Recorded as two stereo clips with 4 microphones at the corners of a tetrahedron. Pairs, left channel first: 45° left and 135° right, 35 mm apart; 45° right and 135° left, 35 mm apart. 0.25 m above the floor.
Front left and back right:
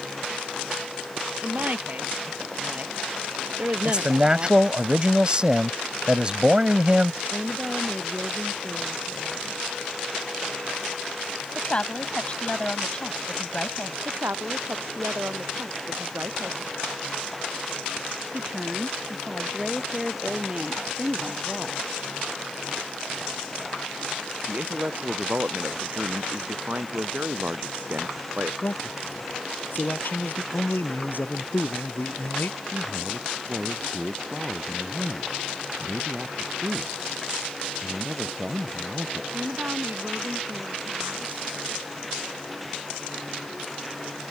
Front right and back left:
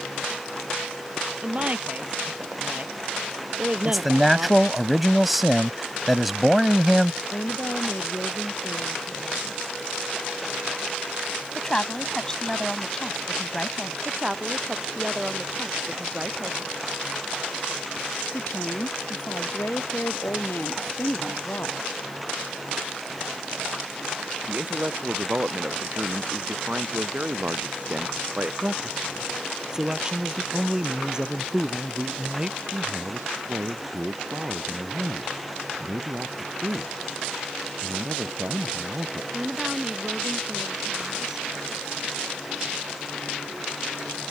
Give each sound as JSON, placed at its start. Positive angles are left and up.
{"t": 1.4, "sound": "a woman speaking", "azimuth_deg": -175}
{"t": 3.9, "sound": "a man speaking", "azimuth_deg": -140}
{"t": 7.3, "sound": "a woman speaking", "azimuth_deg": -45}
{"t": 11.6, "sound": "a woman speaking", "azimuth_deg": 15}
{"t": 14.1, "sound": "a woman speaking", "azimuth_deg": -155}
{"t": 18.3, "sound": "a woman speaking", "azimuth_deg": -65}
{"t": 24.5, "sound": "a man speaking", "azimuth_deg": -175}
{"t": 28.6, "sound": "a man speaking", "azimuth_deg": 65}
{"t": 32.6, "sound": "a man speaking", "azimuth_deg": 155}
{"t": 39.3, "sound": "a woman speaking", "azimuth_deg": -150}